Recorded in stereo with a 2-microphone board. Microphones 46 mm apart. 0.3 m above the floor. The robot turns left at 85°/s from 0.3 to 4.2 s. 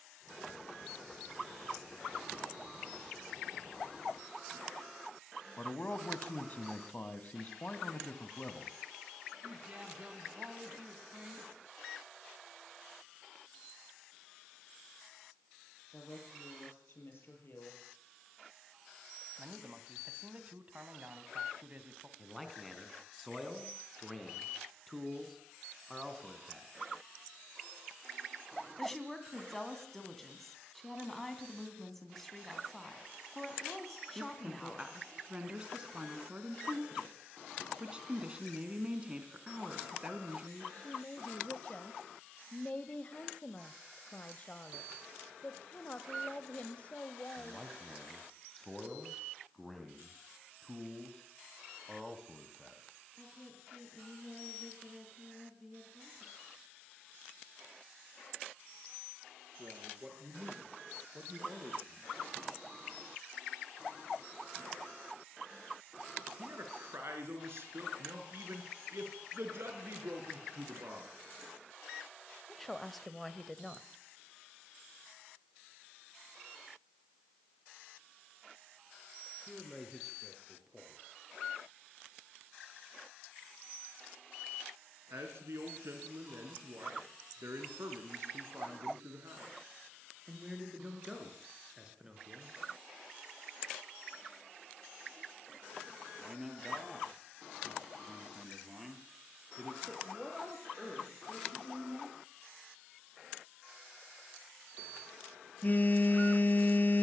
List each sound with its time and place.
5.6 s a man speaking: 35° left (ahead or behind), 2 m
9.4 s a man speaking: 25° right (ahead or behind), 3 m
15.9 s a woman speaking: 55° left (ahead or behind), 9 m
19.4 s a man speaking: 30° right (ahead or behind), 2 m
22.2 s a man speaking: centre (ahead or behind), 3.5 m
28.8 s a woman speaking: 5° left (ahead or behind), 3 m
34.1 s a woman speaking: 20° right (ahead or behind), 2.5 m
40.8 s a woman speaking: 35° left (ahead or behind), 1.1 m
47.4 s a man speaking: 5° left (ahead or behind), 2 m
53.2 s a woman speaking: 10° left (ahead or behind), 5 m
59.6 s a man speaking: 25° right (ahead or behind), 5 m
66.4 s a man speaking: 60° right (ahead or behind), 4 m
72.5 s a woman speaking: 5° left (ahead or behind), 1.2 m
79.5 s a man speaking: centre (ahead or behind), 5.5 m
85.1 s a man speaking: 70° right (ahead or behind), 4.5 m
90.3 s a man speaking: 15° right (ahead or behind), 4 m
96.2 s a man speaking: 10° right (ahead or behind), 5 m
99.9 s a woman speaking: 5° left (ahead or behind), 5.5 m
105.6 s a phone buzzing: 40° left (ahead or behind), 2 m